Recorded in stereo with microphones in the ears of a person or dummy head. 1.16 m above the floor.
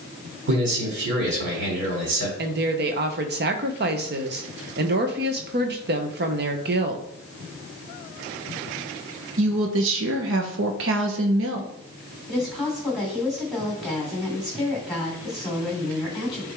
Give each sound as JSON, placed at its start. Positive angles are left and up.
{"t": 0.5, "sound": "a man speaking", "side_deg": -60, "distance_m": 3.0}
{"t": 2.4, "sound": "a woman speaking", "side_deg": -45, "distance_m": 0.9}
{"t": 9.4, "sound": "a woman speaking", "side_deg": -65, "distance_m": 1.0}
{"t": 12.3, "sound": "a woman speaking", "side_deg": 0, "distance_m": 3.5}